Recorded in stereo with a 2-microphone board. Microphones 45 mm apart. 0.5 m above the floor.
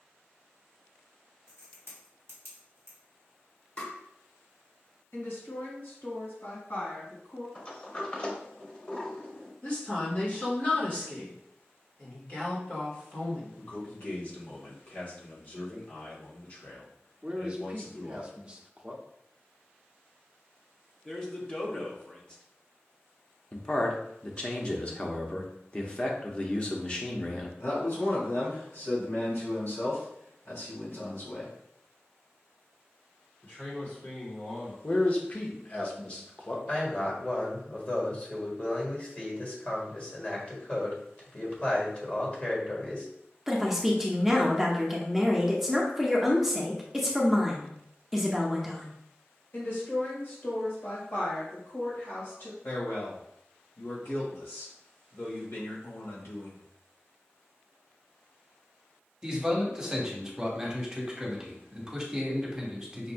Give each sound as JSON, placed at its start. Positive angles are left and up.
{"t": 1.5, "sound": "a crack", "side_deg": 70, "distance_m": 2.5}
{"t": 3.8, "sound": "tapping", "side_deg": 40, "distance_m": 1.5}
{"t": 5.1, "sound": "a woman speaking", "side_deg": 65, "distance_m": 2.5}
{"t": 7.5, "sound": "a sliding door", "side_deg": 25, "distance_m": 0.8}
{"t": 9.6, "sound": "a woman speaking", "side_deg": 40, "distance_m": 1.6}
{"t": 13.6, "sound": "a man speaking", "side_deg": 40, "distance_m": 1.4}
{"t": 17.2, "sound": "a man speaking", "side_deg": -25, "distance_m": 0.7}
{"t": 21.1, "sound": "a man speaking", "side_deg": 20, "distance_m": 0.9}
{"t": 23.5, "sound": "a man speaking", "side_deg": 25, "distance_m": 0.8}
{"t": 27.6, "sound": "a man speaking", "side_deg": 70, "distance_m": 2.5}
{"t": 33.4, "sound": "a man speaking", "side_deg": 40, "distance_m": 1.9}
{"t": 34.8, "sound": "a man speaking", "side_deg": 30, "distance_m": 0.9}
{"t": 36.7, "sound": "a man speaking", "side_deg": 30, "distance_m": 1.5}
{"t": 43.5, "sound": "a woman speaking", "side_deg": -5, "distance_m": 0.7}
{"t": 49.5, "sound": "a woman speaking", "side_deg": 60, "distance_m": 1.7}
{"t": 52.6, "sound": "a man speaking", "side_deg": 70, "distance_m": 2.0}
{"t": 59.2, "sound": "a man speaking", "side_deg": -15, "distance_m": 1.0}